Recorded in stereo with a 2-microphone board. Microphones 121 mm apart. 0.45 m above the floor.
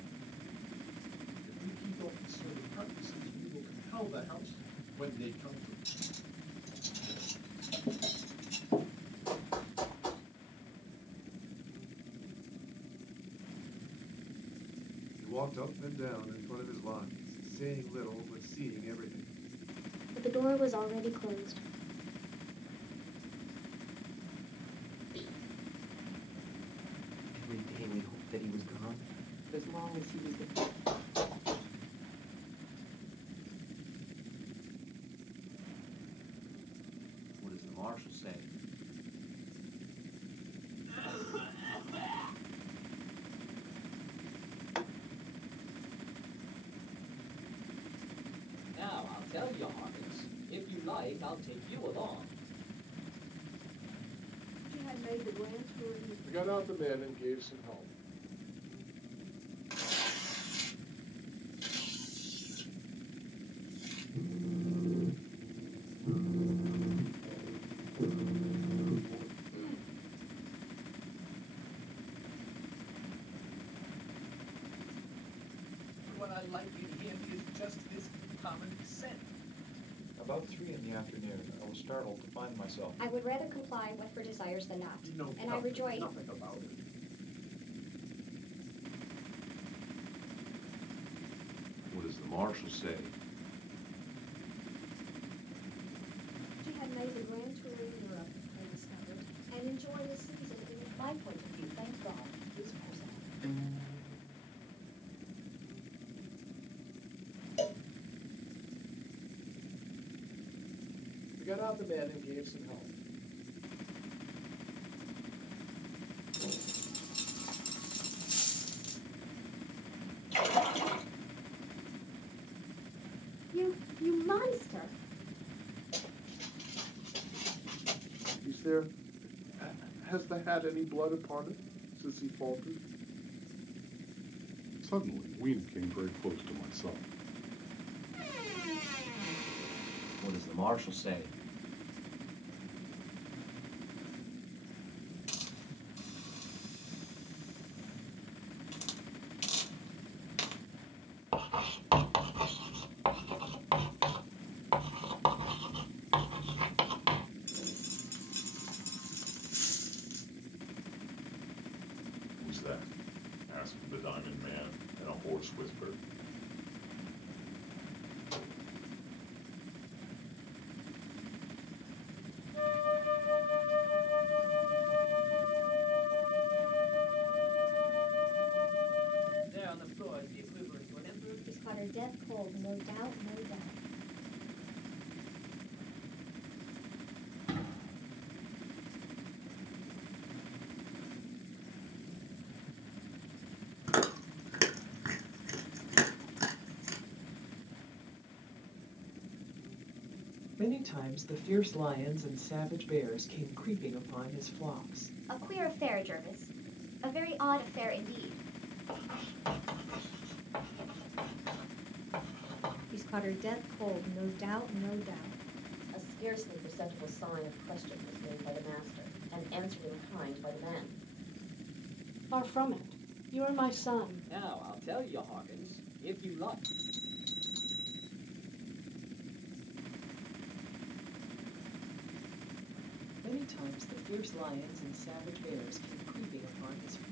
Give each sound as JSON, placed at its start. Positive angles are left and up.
{"t": 1.4, "sound": "a man speaking", "side_deg": 20, "distance_m": 3.0}
{"t": 5.8, "sound": "cutlery clinking", "side_deg": 60, "distance_m": 1.8}
{"t": 9.2, "sound": "running footsteps", "side_deg": 40, "distance_m": 2.5}
{"t": 15.2, "sound": "a man speaking", "side_deg": 15, "distance_m": 1.4}
{"t": 20.1, "sound": "a woman speaking", "side_deg": 0, "distance_m": 0.8}
{"t": 25.1, "sound": "whispering", "side_deg": 55, "distance_m": 1.9}
{"t": 27.4, "sound": "a man speaking", "side_deg": -15, "distance_m": 0.9}
{"t": 30.6, "sound": "running footsteps", "side_deg": 50, "distance_m": 2.5}
{"t": 37.4, "sound": "a man speaking", "side_deg": 20, "distance_m": 1.0}
{"t": 40.9, "sound": "a cough", "side_deg": 60, "distance_m": 2.5}
{"t": 44.8, "sound": "boiling", "side_deg": -5, "distance_m": 0.8}
{"t": 48.8, "sound": "a man speaking", "side_deg": 40, "distance_m": 2.5}
{"t": 54.7, "sound": "a woman speaking", "side_deg": 15, "distance_m": 0.9}
{"t": 56.2, "sound": "a man speaking", "side_deg": 10, "distance_m": 1.0}
{"t": 59.7, "sound": "tearing paper", "side_deg": 30, "distance_m": 1.6}
{"t": 64.1, "sound": "a phone buzzing", "side_deg": -60, "distance_m": 0.7}
{"t": 69.5, "sound": "throat clearing", "side_deg": 60, "distance_m": 0.7}
{"t": 76.1, "sound": "a man speaking", "side_deg": 30, "distance_m": 2.5}
{"t": 80.2, "sound": "a man speaking", "side_deg": 45, "distance_m": 1.3}
{"t": 83.0, "sound": "a woman speaking", "side_deg": 50, "distance_m": 1.3}
{"t": 85.0, "sound": "a man speaking", "side_deg": 50, "distance_m": 2.5}
{"t": 91.9, "sound": "a man speaking", "side_deg": 10, "distance_m": 0.8}
{"t": 96.6, "sound": "a woman speaking", "side_deg": 40, "distance_m": 1.7}
{"t": 101.0, "sound": "a woman speaking", "side_deg": 35, "distance_m": 2.5}
{"t": 103.4, "sound": "a guitar", "side_deg": 10, "distance_m": 1.9}
{"t": 107.6, "sound": "a cowbell", "side_deg": 70, "distance_m": 0.5}
{"t": 111.4, "sound": "a man speaking", "side_deg": 15, "distance_m": 1.4}
{"t": 116.3, "sound": "a dropped coin", "side_deg": 40, "distance_m": 1.1}
{"t": 120.3, "sound": "a splash", "side_deg": 65, "distance_m": 1.8}
{"t": 123.5, "sound": "a woman speaking", "side_deg": 20, "distance_m": 0.7}
{"t": 125.9, "sound": "running footsteps", "side_deg": 60, "distance_m": 3.0}
{"t": 128.4, "sound": "a man speaking", "side_deg": -15, "distance_m": 0.8}
{"t": 134.8, "sound": "a man speaking", "side_deg": -10, "distance_m": 0.7}
{"t": 138.1, "sound": "a squeak", "side_deg": 15, "distance_m": 2.0}
{"t": 140.2, "sound": "a man speaking", "side_deg": 60, "distance_m": 1.5}
{"t": 145.3, "sound": "a hiss", "side_deg": 70, "distance_m": 1.0}
{"t": 151.3, "sound": "writing", "side_deg": -50, "distance_m": 0.5}
{"t": 157.5, "sound": "a dropped coin", "side_deg": 20, "distance_m": 1.2}
{"t": 162.4, "sound": "a man speaking", "side_deg": 45, "distance_m": 1.8}
{"t": 168.3, "sound": "a microwave", "side_deg": 55, "distance_m": 3.0}
{"t": 172.5, "sound": "a flute", "side_deg": 55, "distance_m": 1.3}
{"t": 179.5, "sound": "a man speaking", "side_deg": 30, "distance_m": 2.5}
{"t": 181.5, "sound": "a woman speaking", "side_deg": 45, "distance_m": 1.7}
{"t": 187.5, "sound": "an explosion", "side_deg": 25, "distance_m": 2.5}
{"t": 193.9, "sound": "chewing", "side_deg": -25, "distance_m": 0.9}
{"t": 200.6, "sound": "a woman speaking", "side_deg": -10, "distance_m": 1.3}
{"t": 205.3, "sound": "a woman speaking", "side_deg": -20, "distance_m": 0.9}
{"t": 208.9, "sound": "writing", "side_deg": 35, "distance_m": 1.9}
{"t": 212.9, "sound": "a woman speaking", "side_deg": 0, "distance_m": 0.9}
{"t": 215.9, "sound": "a woman speaking", "side_deg": 45, "distance_m": 3.0}
{"t": 222.3, "sound": "a woman speaking", "side_deg": 50, "distance_m": 1.0}
{"t": 224.3, "sound": "a man speaking", "side_deg": -20, "distance_m": 0.9}
{"t": 226.6, "sound": "a bell", "side_deg": 75, "distance_m": 1.3}
{"t": 233.2, "sound": "a woman speaking", "side_deg": -30, "distance_m": 0.8}